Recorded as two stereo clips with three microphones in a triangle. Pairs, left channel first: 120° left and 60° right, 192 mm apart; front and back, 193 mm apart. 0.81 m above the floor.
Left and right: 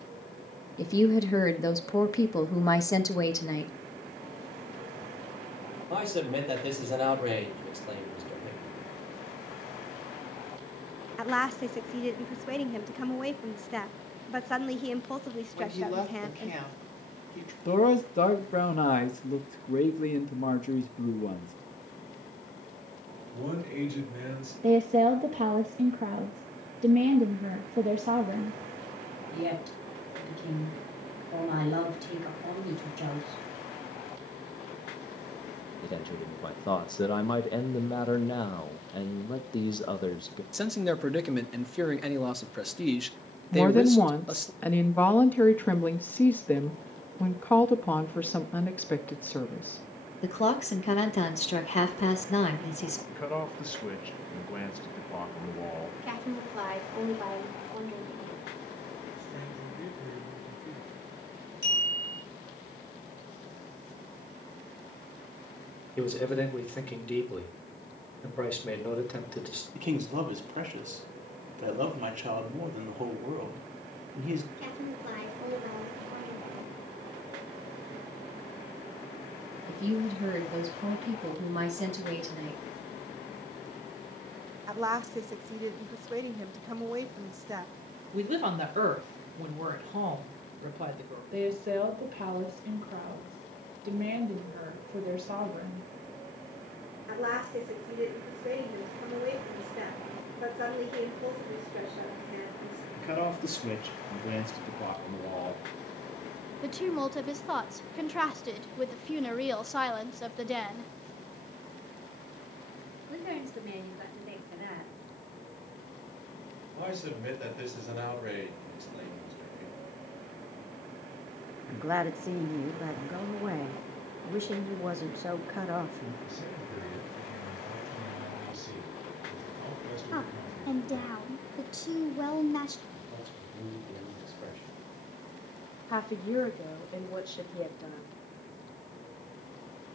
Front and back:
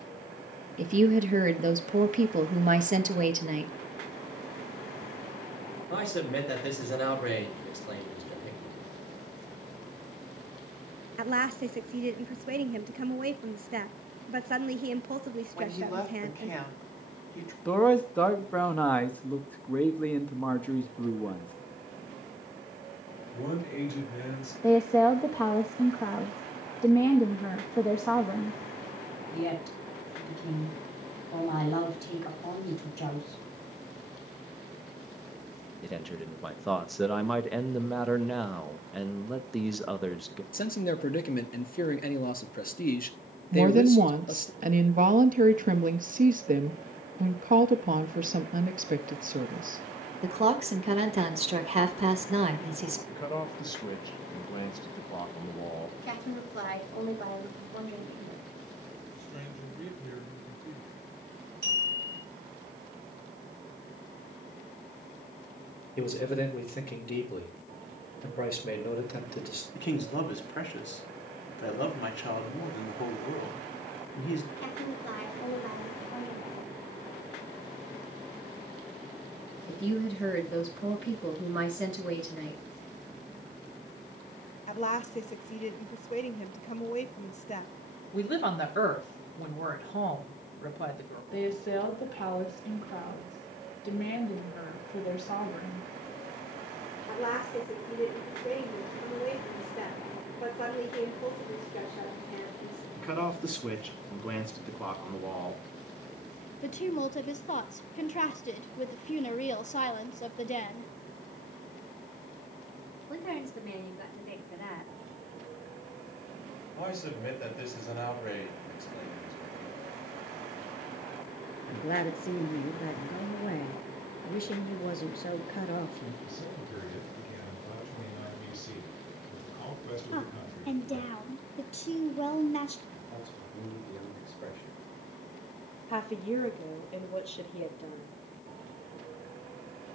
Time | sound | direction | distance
0.8 | a woman speaking | straight behind | 0.7 m
5.9 | a man speaking | straight ahead | 2.5 m
11.2 | a woman speaking | 155° right | 0.6 m
15.5 | a woman speaking | 75° left | 1.7 m
17.6 | a man speaking | 80° left | 0.8 m
23.3 | a man speaking | 25° right | 5 m
24.6 | a woman speaking | 70° right | 0.9 m
29.3 | a woman speaking | 30° right | 4.5 m
35.8 | a man speaking | 90° left | 0.6 m
40.5 | a man speaking | 30° left | 0.7 m
43.5 | a woman speaking | 165° right | 0.8 m
50.2 | a woman speaking | 150° left | 1.2 m
53.1 | a man speaking | 40° left | 1.1 m
56.0 | a woman speaking | 20° left | 3 m
59.1 | a man speaking | 45° right | 6.5 m
61.6 | a clink | 30° right | 5.5 m
66.0 | a man speaking | 35° left | 2.5 m
69.8 | a man speaking | 10° right | 1.9 m
74.6 | a woman speaking | 15° right | 5.5 m
79.7 | a woman speaking | 5° right | 7 m
84.7 | a woman speaking | straight ahead | 0.7 m
88.1 | a woman speaking | 10° right | 2 m
91.3 | a woman speaking | 20° right | 3 m
97.1 | a woman speaking | 50° right | 2.5 m
103.0 | a man speaking | 80° left | 2 m
106.6 | a woman speaking | 30° left | 0.6 m
113.1 | a woman speaking | 35° right | 2 m
116.8 | a man speaking | 35° right | 3.5 m
121.7 | a woman speaking | 15° left | 0.9 m
126.2 | a man speaking | 45° right | 4.5 m
130.1 | a woman speaking | 50° left | 1.1 m
132.9 | a man speaking | 5° left | 4.5 m
135.9 | a woman speaking | 50° left | 1.1 m